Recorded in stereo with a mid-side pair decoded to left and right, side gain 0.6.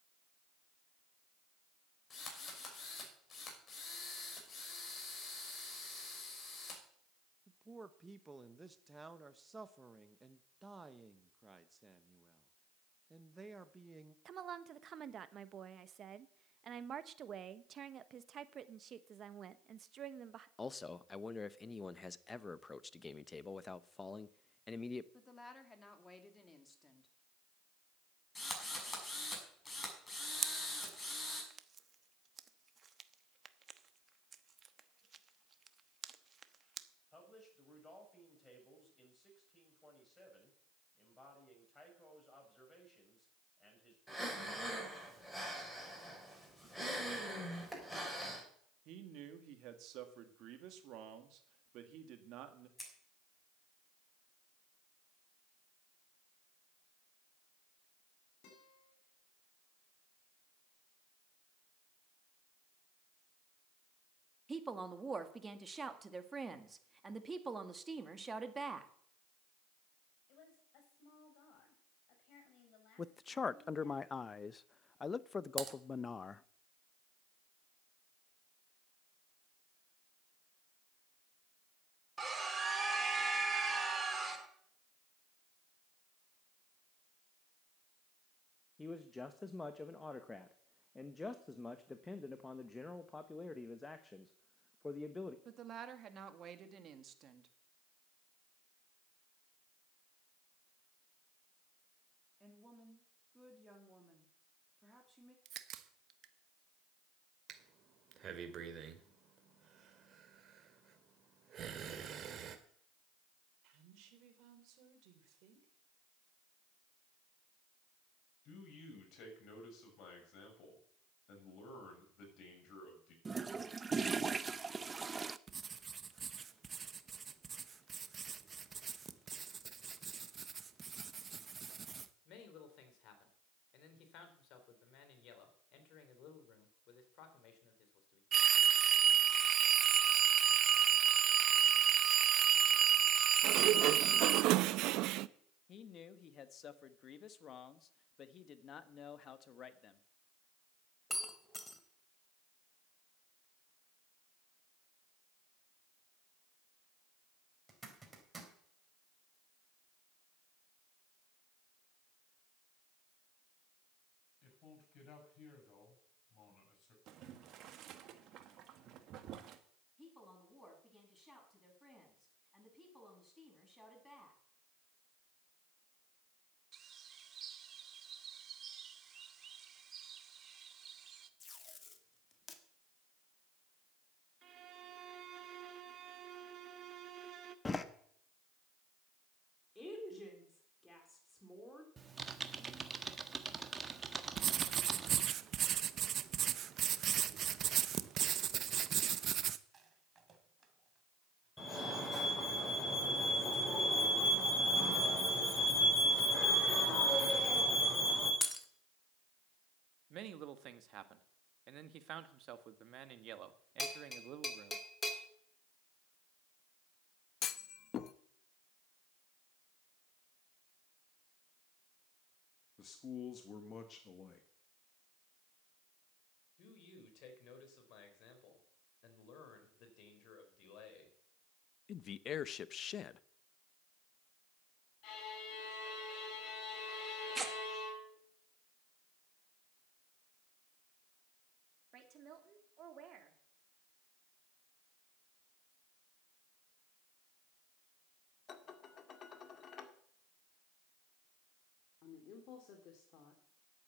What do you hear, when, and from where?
2.1 s a drill: 35° left, 6 m
7.5 s a man speaking: 15° right, 1.0 m
14.2 s a woman speaking: 45° right, 1.1 m
20.6 s a man speaking: 20° left, 0.8 m
25.1 s a woman speaking: 20° left, 2.5 m
28.4 s a drill: 15° left, 6 m
30.4 s a pop: 35° right, 1.0 m
37.1 s a man speaking: 15° left, 7 m
44.1 s breathing: 5° left, 6 m
48.9 s a man speaking: 65° right, 1.9 m
52.8 s scissors: 20° left, 7 m
58.4 s a guitar: 70° left, 6.5 m
64.5 s a woman speaking: 20° right, 1.8 m
70.3 s a woman speaking: 65° left, 5.5 m
73.0 s a man speaking: 30° left, 0.6 m
75.6 s typing on a keyboard: 40° right, 1.2 m
82.2 s a scream: 20° right, 3 m
88.8 s a man speaking: 20° left, 1.1 m
95.5 s a woman speaking: 45° right, 1.7 m
102.4 s a woman speaking: 5° right, 3 m
105.5 s a crack: 60° right, 1.2 m
107.5 s breathing: 45° right, 2 m
113.6 s a woman speaking: 70° right, 3.5 m
118.5 s a man speaking: 60° left, 6.5 m
123.2 s a toilet flushing: 25° right, 0.7 m
125.5 s writing: 30° right, 1.1 m
132.2 s a man speaking: 65° left, 3.5 m
138.3 s a phone ringing: 45° right, 0.6 m
143.4 s a sliding door: 70° right, 0.5 m
145.7 s a man speaking: 50° left, 1.2 m
151.1 s breaking glass: 5° left, 2 m
157.7 s a zipper: 15° right, 4.5 m
164.4 s a man speaking: 50° left, 7.5 m
167.1 s boiling: 60° right, 1.6 m
170.0 s a woman speaking: 10° left, 7.5 m
176.7 s a bird: 40° right, 1.0 m
181.4 s tape being pulled: 30° left, 1.9 m
184.4 s a violin: 50° right, 1.5 m
187.7 s a door slam: 20° left, 1.2 m
189.8 s a woman speaking: 15° left, 4 m
192.0 s typing on a keyboard: 25° right, 1.5 m
194.4 s writing: 50° right, 0.8 m
199.7 s a rattle: 35° right, 2.5 m
201.6 s a fire alarm: 15° left, 6.5 m
208.4 s breaking glass: 10° left, 1.2 m
210.1 s a man speaking: 60° right, 1.4 m
213.8 s a bell: 15° left, 2.5 m
217.4 s a clunk: 50° left, 0.9 m
222.8 s a man speaking: 40° left, 1.6 m
226.6 s a man speaking: 65° left, 3.5 m
231.9 s a man speaking: 50° left, 0.7 m
235.0 s a violin: 70° left, 7.5 m
237.3 s tearing paper: 15° right, 1.8 m
241.9 s a woman speaking: 50° right, 3 m
248.5 s dishes clattering: 40° left, 1.9 m
252.0 s a woman speaking: 65° left, 2.5 m